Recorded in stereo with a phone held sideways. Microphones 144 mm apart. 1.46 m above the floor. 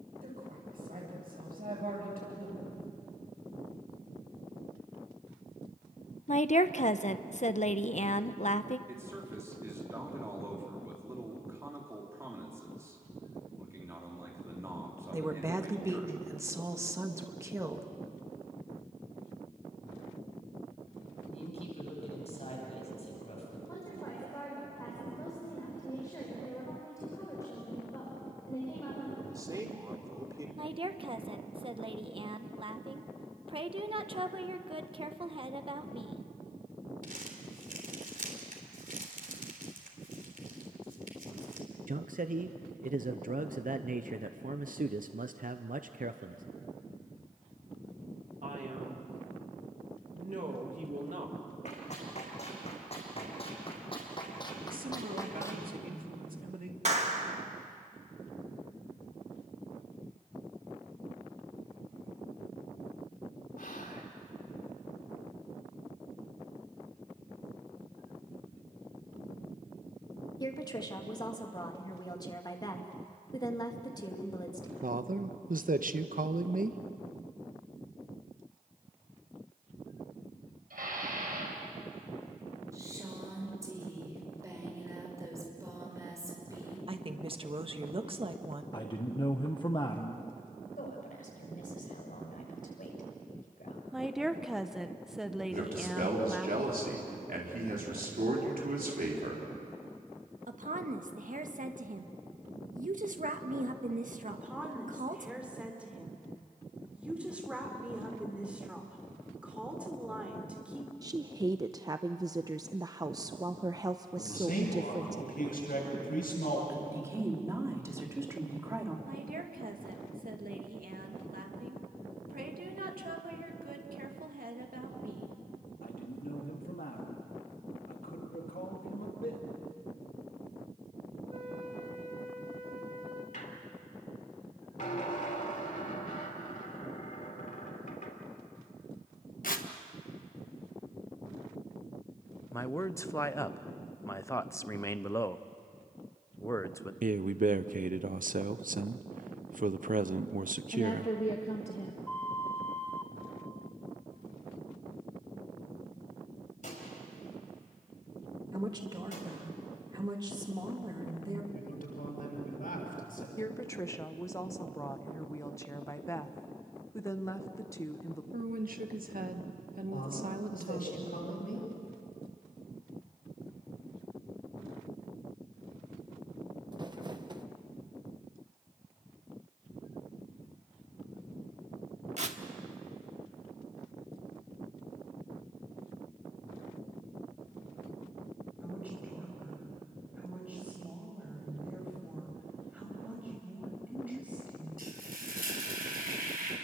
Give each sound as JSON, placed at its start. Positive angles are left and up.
{"t": 0.2, "sound": "a woman speaking", "side_deg": -90, "distance_m": 9.0}
{"t": 6.3, "sound": "a woman speaking", "side_deg": 55, "distance_m": 0.9}
{"t": 8.9, "sound": "a man speaking", "side_deg": -20, "distance_m": 4.0}
{"t": 15.1, "sound": "a woman speaking", "side_deg": -20, "distance_m": 1.9}
{"t": 21.3, "sound": "a woman speaking", "side_deg": 45, "distance_m": 8.5}
{"t": 23.7, "sound": "a woman speaking", "side_deg": 25, "distance_m": 5.0}
{"t": 29.2, "sound": "a man speaking", "side_deg": -25, "distance_m": 3.5}
{"t": 30.6, "sound": "a woman speaking", "side_deg": -40, "distance_m": 1.3}
{"t": 37.0, "sound": "crumpling", "side_deg": -70, "distance_m": 3.5}
{"t": 41.9, "sound": "a man speaking", "side_deg": -70, "distance_m": 0.8}
{"t": 48.4, "sound": "a man speaking", "side_deg": -65, "distance_m": 2.5}
{"t": 51.6, "sound": "running footsteps", "side_deg": 55, "distance_m": 6.5}
{"t": 54.7, "sound": "a man speaking", "side_deg": -75, "distance_m": 2.5}
{"t": 56.9, "sound": "a clap", "side_deg": -50, "distance_m": 1.9}
{"t": 63.6, "sound": "whispering", "side_deg": 75, "distance_m": 4.5}
{"t": 70.4, "sound": "a woman speaking", "side_deg": 30, "distance_m": 2.5}
{"t": 74.8, "sound": "a man speaking", "side_deg": -70, "distance_m": 1.1}
{"t": 80.7, "sound": "dishes clattering", "side_deg": -85, "distance_m": 5.0}
{"t": 82.7, "sound": "a woman speaking", "side_deg": -20, "distance_m": 6.5}
{"t": 86.9, "sound": "a woman speaking", "side_deg": -40, "distance_m": 1.6}
{"t": 88.7, "sound": "a man speaking", "side_deg": 30, "distance_m": 1.2}
{"t": 90.8, "sound": "a woman speaking", "side_deg": 65, "distance_m": 6.5}
{"t": 93.9, "sound": "a woman speaking", "side_deg": -5, "distance_m": 0.8}
{"t": 95.5, "sound": "a man speaking", "side_deg": -80, "distance_m": 4.5}
{"t": 100.5, "sound": "a woman speaking", "side_deg": -65, "distance_m": 1.6}
{"t": 104.3, "sound": "a woman speaking", "side_deg": -10, "distance_m": 3.5}
{"t": 111.0, "sound": "a woman speaking", "side_deg": -25, "distance_m": 0.6}
{"t": 114.2, "sound": "a man speaking", "side_deg": 85, "distance_m": 9.0}
{"t": 116.7, "sound": "a woman speaking", "side_deg": -20, "distance_m": 3.0}
{"t": 119.0, "sound": "a woman speaking", "side_deg": -75, "distance_m": 2.5}
{"t": 125.8, "sound": "a man speaking", "side_deg": 80, "distance_m": 2.5}
{"t": 131.3, "sound": "a flute", "side_deg": -50, "distance_m": 5.5}
{"t": 133.3, "sound": "a squeak", "side_deg": 60, "distance_m": 3.0}
{"t": 139.4, "sound": "tearing paper", "side_deg": 70, "distance_m": 1.5}
{"t": 142.5, "sound": "a man speaking", "side_deg": 20, "distance_m": 0.7}
{"t": 147.0, "sound": "a man speaking", "side_deg": -65, "distance_m": 0.7}
{"t": 150.7, "sound": "a woman speaking", "side_deg": 50, "distance_m": 1.9}
{"t": 152.1, "sound": "a flute", "side_deg": 10, "distance_m": 3.0}
{"t": 156.6, "sound": "a gunshot", "side_deg": 60, "distance_m": 5.0}
{"t": 158.5, "sound": "a woman speaking", "side_deg": -30, "distance_m": 3.0}
{"t": 161.5, "sound": "a man speaking", "side_deg": 75, "distance_m": 7.0}
{"t": 163.4, "sound": "a woman speaking", "side_deg": 20, "distance_m": 1.2}
{"t": 168.3, "sound": "a woman speaking", "side_deg": -80, "distance_m": 1.7}
{"t": 169.9, "sound": "a man speaking", "side_deg": 85, "distance_m": 8.0}
{"t": 176.7, "sound": "crumpling", "side_deg": -30, "distance_m": 1.1}
{"t": 182.2, "sound": "tearing paper", "side_deg": -55, "distance_m": 1.4}
{"t": 188.6, "sound": "a woman speaking", "side_deg": -10, "distance_m": 8.5}
{"t": 194.8, "sound": "frying", "side_deg": -80, "distance_m": 7.0}